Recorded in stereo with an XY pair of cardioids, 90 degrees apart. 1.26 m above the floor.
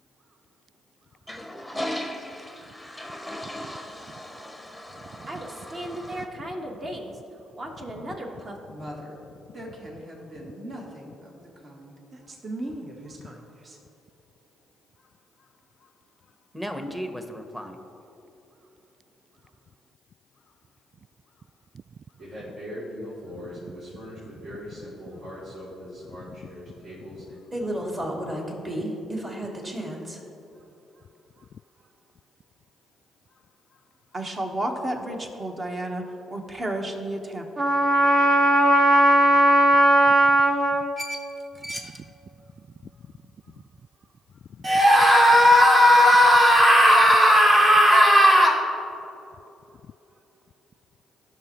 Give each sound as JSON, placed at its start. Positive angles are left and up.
{"t": 1.3, "sound": "a toilet flushing", "azimuth_deg": -5, "distance_m": 0.9}
{"t": 5.3, "sound": "a woman speaking", "azimuth_deg": -45, "distance_m": 1.5}
{"t": 8.7, "sound": "a woman speaking", "azimuth_deg": -55, "distance_m": 2.5}
{"t": 12.1, "sound": "a woman speaking", "azimuth_deg": -40, "distance_m": 1.0}
{"t": 16.5, "sound": "a woman speaking", "azimuth_deg": -10, "distance_m": 1.0}
{"t": 22.2, "sound": "a man speaking", "azimuth_deg": -65, "distance_m": 3.0}
{"t": 27.5, "sound": "a woman speaking", "azimuth_deg": -35, "distance_m": 2.5}
{"t": 34.1, "sound": "a woman speaking", "azimuth_deg": -40, "distance_m": 1.1}
{"t": 37.6, "sound": "a trumpet", "azimuth_deg": -50, "distance_m": 1.0}
{"t": 41.0, "sound": "a squeak", "azimuth_deg": -15, "distance_m": 0.9}
{"t": 44.6, "sound": "a scream", "azimuth_deg": -50, "distance_m": 3.0}